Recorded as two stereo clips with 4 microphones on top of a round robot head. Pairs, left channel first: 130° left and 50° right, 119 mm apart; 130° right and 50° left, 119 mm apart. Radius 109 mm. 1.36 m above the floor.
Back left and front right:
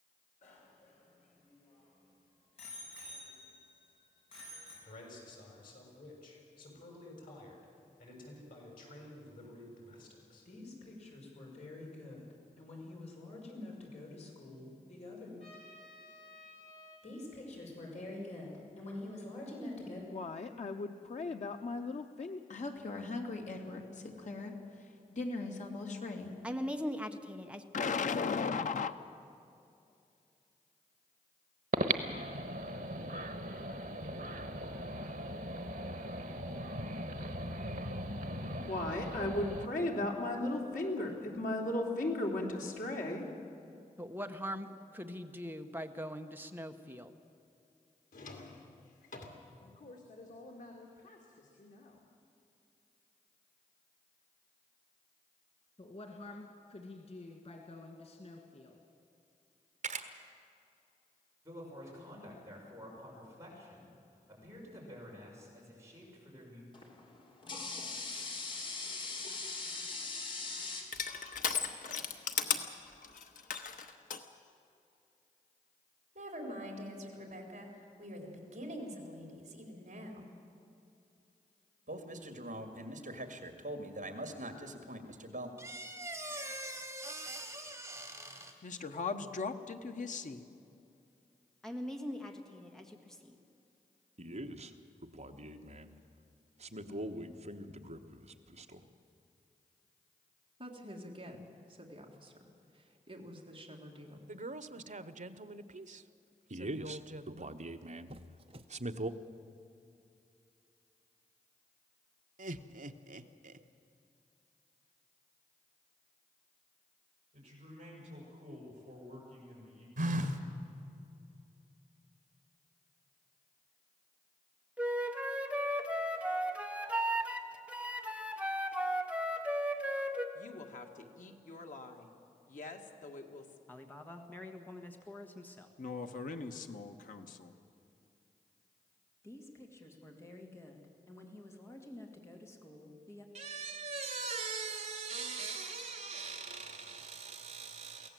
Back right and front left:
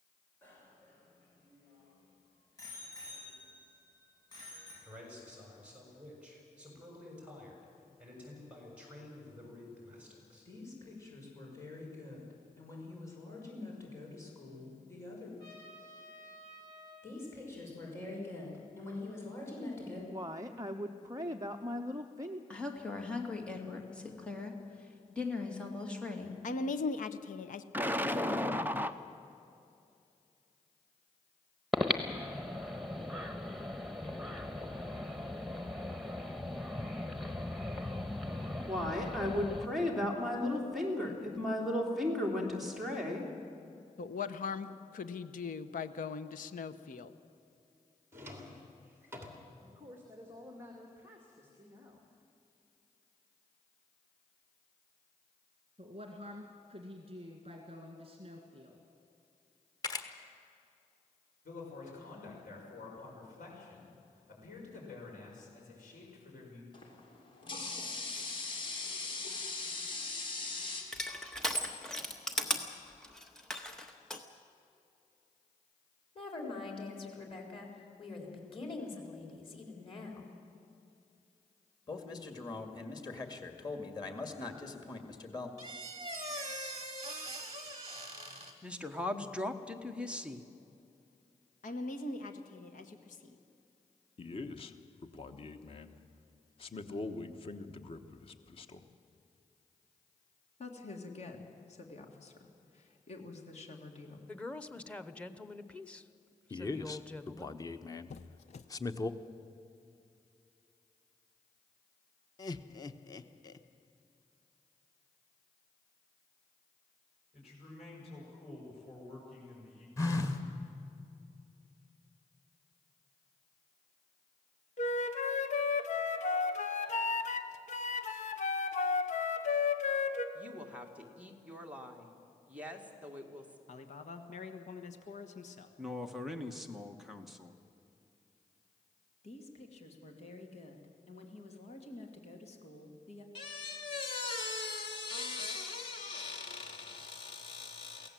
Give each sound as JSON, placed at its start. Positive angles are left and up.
{"t": 0.4, "sound": "a bicycle bell", "azimuth_deg": 155, "distance_m": 4.0}
{"t": 4.8, "sound": "a man speaking", "azimuth_deg": 130, "distance_m": 7.0}
{"t": 10.4, "sound": "a woman speaking", "azimuth_deg": 165, "distance_m": 6.0}
{"t": 15.4, "sound": "a trumpet", "azimuth_deg": 170, "distance_m": 9.5}
{"t": 17.0, "sound": "a woman speaking", "azimuth_deg": 160, "distance_m": 5.5}
{"t": 20.1, "sound": "a woman speaking", "azimuth_deg": 110, "distance_m": 0.8}
{"t": 22.5, "sound": "a woman speaking", "azimuth_deg": 150, "distance_m": 2.5}
{"t": 26.4, "sound": "a woman speaking", "azimuth_deg": -130, "distance_m": 0.9}
{"t": 27.7, "sound": "an explosion", "azimuth_deg": 125, "distance_m": 0.7}
{"t": 31.7, "sound": "breathing", "azimuth_deg": -35, "distance_m": 0.8}
{"t": 38.7, "sound": "a woman speaking", "azimuth_deg": 140, "distance_m": 3.0}
{"t": 44.0, "sound": "a woman speaking", "azimuth_deg": -125, "distance_m": 1.0}
{"t": 48.1, "sound": "a drawer", "azimuth_deg": 120, "distance_m": 2.5}
{"t": 49.6, "sound": "a man speaking", "azimuth_deg": 125, "distance_m": 2.0}
{"t": 55.8, "sound": "a woman speaking", "azimuth_deg": 95, "distance_m": 2.0}
{"t": 59.8, "sound": "a camera shutter", "azimuth_deg": -70, "distance_m": 1.4}
{"t": 61.5, "sound": "a man speaking", "azimuth_deg": -120, "distance_m": 6.0}
{"t": 66.7, "sound": "a running tap", "azimuth_deg": 180, "distance_m": 3.0}
{"t": 70.9, "sound": "crushing", "azimuth_deg": 145, "distance_m": 0.8}
{"t": 76.2, "sound": "a woman speaking", "azimuth_deg": -85, "distance_m": 4.5}
{"t": 81.9, "sound": "a man speaking", "azimuth_deg": -70, "distance_m": 2.0}
{"t": 85.6, "sound": "a squeak", "azimuth_deg": 5, "distance_m": 1.0}
{"t": 88.6, "sound": "a woman speaking", "azimuth_deg": 130, "distance_m": 1.2}
{"t": 91.6, "sound": "a woman speaking", "azimuth_deg": -145, "distance_m": 1.8}
{"t": 94.2, "sound": "a man speaking", "azimuth_deg": -85, "distance_m": 1.2}
{"t": 100.6, "sound": "a woman speaking", "azimuth_deg": -100, "distance_m": 2.0}
{"t": 104.3, "sound": "a woman speaking", "azimuth_deg": -50, "distance_m": 0.9}
{"t": 106.5, "sound": "a man speaking", "azimuth_deg": -70, "distance_m": 1.0}
{"t": 108.1, "sound": "a squeak", "azimuth_deg": -95, "distance_m": 0.6}
{"t": 112.4, "sound": "laughter", "azimuth_deg": -70, "distance_m": 0.8}
{"t": 117.3, "sound": "a man speaking", "azimuth_deg": -90, "distance_m": 6.5}
{"t": 120.0, "sound": "a phone buzzing", "azimuth_deg": -65, "distance_m": 1.4}
{"t": 124.8, "sound": "a flute", "azimuth_deg": -130, "distance_m": 1.3}
{"t": 130.3, "sound": "a woman speaking", "azimuth_deg": 130, "distance_m": 2.0}
{"t": 133.7, "sound": "a man speaking", "azimuth_deg": -155, "distance_m": 1.4}
{"t": 135.8, "sound": "a man speaking", "azimuth_deg": 140, "distance_m": 1.0}
{"t": 139.2, "sound": "a woman speaking", "azimuth_deg": -160, "distance_m": 2.5}
{"t": 143.3, "sound": "a squeak", "azimuth_deg": -80, "distance_m": 1.1}